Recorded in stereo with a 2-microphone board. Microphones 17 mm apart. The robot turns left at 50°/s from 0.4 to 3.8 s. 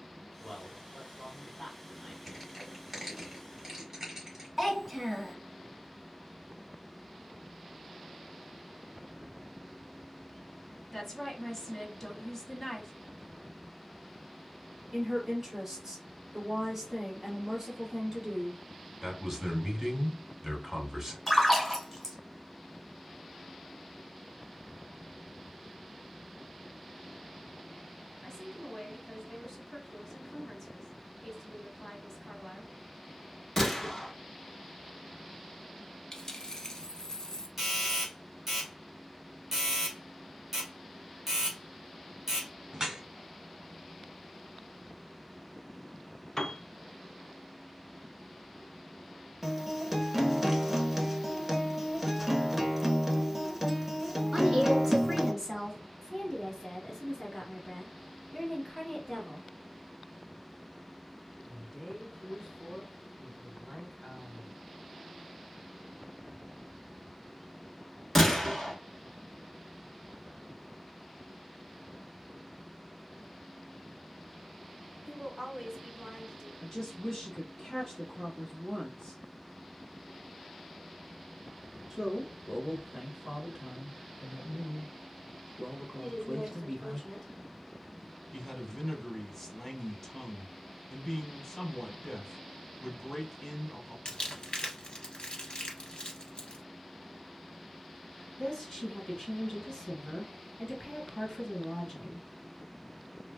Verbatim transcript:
Enter. That's right, my Smid. Don't use the knife. In her interests, the wise thing and the merciful thing to do. That was their meeting, their conversation. Unable to free himself. Sandy, I said, as soon as I got my breath. You're an incarnate devil. And day peers forth with a blank eye. He will always be blind to you. I just wish you could catch the croppers once. So, Bobo thanked Father Time for that memory. Well, because placed him behind. He had a vinegary, slangy tongue, and being somewhat deaf, would break in a This she had to change into silver and to pay a part for the lodging.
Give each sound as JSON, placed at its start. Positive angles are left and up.
{"t": 0.4, "sound": "a man speaking", "side_deg": 20, "distance_m": 1.2}
{"t": 2.3, "sound": "crushing", "side_deg": 0, "distance_m": 1.5}
{"t": 4.6, "sound": "a child speaking", "side_deg": -5, "distance_m": 0.9}
{"t": 10.9, "sound": "a woman speaking", "side_deg": 20, "distance_m": 1.0}
{"t": 14.9, "sound": "a woman speaking", "side_deg": -20, "distance_m": 1.1}
{"t": 19.0, "sound": "a man speaking", "side_deg": -20, "distance_m": 1.1}
{"t": 21.3, "sound": "a splash", "side_deg": 5, "distance_m": 1.5}
{"t": 28.2, "sound": "a woman speaking", "side_deg": 10, "distance_m": 1.8}
{"t": 33.6, "sound": "a gunshot", "side_deg": 20, "distance_m": 1.1}
{"t": 36.1, "sound": "a dropped coin", "side_deg": 35, "distance_m": 0.6}
{"t": 37.6, "sound": "a doorbell", "side_deg": -10, "distance_m": 1.5}
{"t": 42.7, "sound": "dripping", "side_deg": -40, "distance_m": 1.3}
{"t": 46.4, "sound": "a piano", "side_deg": 25, "distance_m": 0.5}
{"t": 49.4, "sound": "a guitar", "side_deg": -10, "distance_m": 0.6}
{"t": 54.3, "sound": "a woman speaking", "side_deg": -5, "distance_m": 1.8}
{"t": 56.0, "sound": "a woman speaking", "side_deg": 25, "distance_m": 1.9}
{"t": 61.5, "sound": "a man speaking", "side_deg": 20, "distance_m": 2.0}
{"t": 68.2, "sound": "a gunshot", "side_deg": 15, "distance_m": 1.1}
{"t": 75.0, "sound": "a woman speaking", "side_deg": -30, "distance_m": 1.5}
{"t": 76.6, "sound": "a woman speaking", "side_deg": 20, "distance_m": 1.3}
{"t": 81.9, "sound": "a man speaking", "side_deg": -15, "distance_m": 1.3}
{"t": 86.0, "sound": "a woman speaking", "side_deg": 20, "distance_m": 1.9}
{"t": 88.3, "sound": "a man speaking", "side_deg": 20, "distance_m": 1.2}
{"t": 94.0, "sound": "crumpling", "side_deg": 60, "distance_m": 1.1}
{"t": 98.4, "sound": "a woman speaking", "side_deg": 35, "distance_m": 2.0}